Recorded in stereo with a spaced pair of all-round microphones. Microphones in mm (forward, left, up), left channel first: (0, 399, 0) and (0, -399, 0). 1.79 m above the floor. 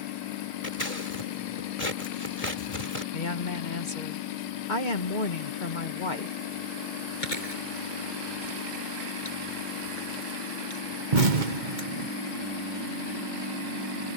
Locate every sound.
0.6 s scissors: 50° left (ahead or behind)
3.1 s a woman speaking: 70° left (ahead or behind)
7.2 s chewing: 70° left (ahead or behind)
11.1 s an explosion: 70° right (ahead or behind)